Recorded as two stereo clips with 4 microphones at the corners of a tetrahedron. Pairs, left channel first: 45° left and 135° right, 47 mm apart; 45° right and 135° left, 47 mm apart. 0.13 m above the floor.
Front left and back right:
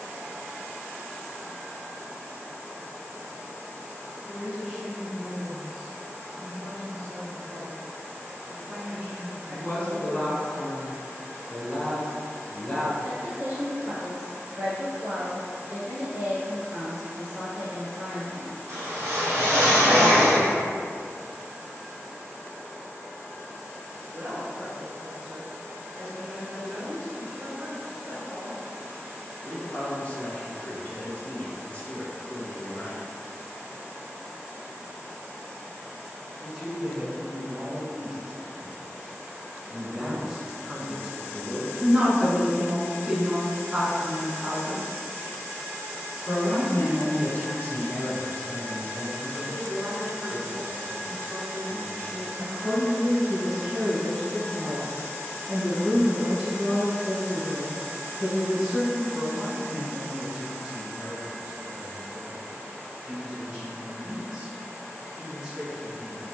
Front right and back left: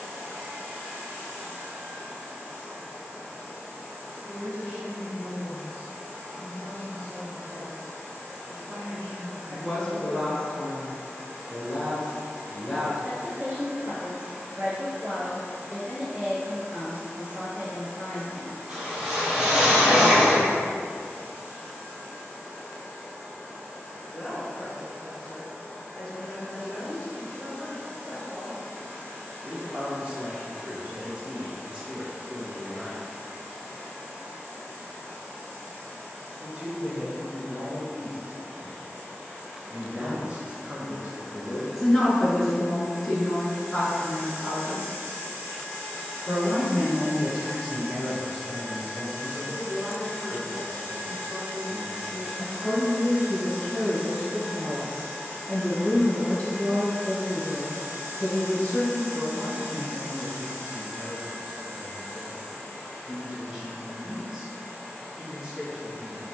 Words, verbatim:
What's the last one? The last, last. Satisfaction fries, bread with flour, dipped in egg and crumbs, and sauteed in a frying pan. Well, breakfast answer. As Professor Jones, you covered them all. Eat carbs slash fruit and a tea is here swimming around. The two began to long and balance its context of the words. Nota vedremo fino passa mensale. For a white man, only attacks in Arab standards accordingly, he was carried into the palace, and the room in which he dwelt was revealed, that he was certain for a white man only attacks in Arab standards. He was the chief of police. He was state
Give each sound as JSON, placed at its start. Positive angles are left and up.
{"t": 4.3, "sound": "a woman speaking", "azimuth_deg": 150, "distance_m": 2.0}
{"t": 9.5, "sound": "a woman speaking", "azimuth_deg": 25, "distance_m": 1.5}
{"t": 13.0, "sound": "a woman speaking", "azimuth_deg": -165, "distance_m": 2.0}
{"t": 18.7, "sound": "a whoosh", "azimuth_deg": -155, "distance_m": 1.7}
{"t": 24.1, "sound": "a woman speaking", "azimuth_deg": -130, "distance_m": 1.5}
{"t": 29.4, "sound": "a man speaking", "azimuth_deg": 85, "distance_m": 1.9}
{"t": 36.4, "sound": "a man speaking", "azimuth_deg": 155, "distance_m": 1.2}
{"t": 41.7, "sound": "a woman speaking", "azimuth_deg": -125, "distance_m": 1.0}
{"t": 46.3, "sound": "a man speaking", "azimuth_deg": 60, "distance_m": 1.8}
{"t": 49.2, "sound": "a man speaking", "azimuth_deg": 50, "distance_m": 1.5}
{"t": 52.4, "sound": "a woman speaking", "azimuth_deg": -55, "distance_m": 1.5}
{"t": 59.1, "sound": "a man speaking", "azimuth_deg": 175, "distance_m": 1.2}